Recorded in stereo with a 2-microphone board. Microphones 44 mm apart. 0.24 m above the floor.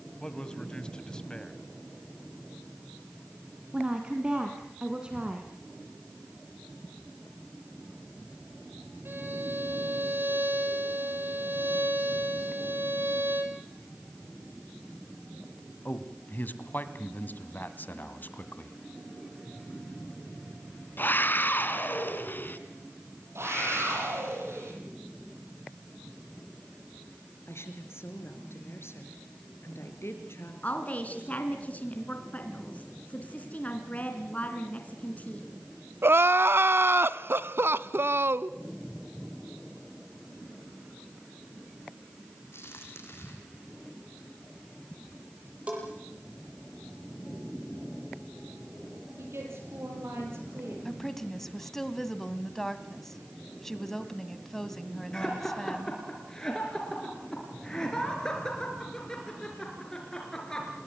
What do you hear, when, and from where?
0.2 s a man speaking: 15° left (ahead or behind), 1.6 m
3.7 s a woman speaking: 25° right (ahead or behind), 2 m
9.1 s a violin: 50° right (ahead or behind), 3.5 m
15.8 s a man speaking: 45° left (ahead or behind), 2 m
21.0 s a scream: 50° left (ahead or behind), 3 m
23.4 s a scream: 80° right, 9.5 m
27.5 s a woman speaking: 70° left (ahead or behind), 4 m
30.6 s a woman speaking: 35° left (ahead or behind), 3 m
36.0 s crying: 65° right (ahead or behind), 0.7 m
42.5 s a crack: 70° left (ahead or behind), 6.5 m
45.7 s a bell: 30° right (ahead or behind), 9 m
49.2 s a woman speaking: 75° right (ahead or behind), 8 m
50.9 s a woman speaking: 10° left (ahead or behind), 1.9 m
55.1 s laughter: 15° left (ahead or behind), 3.5 m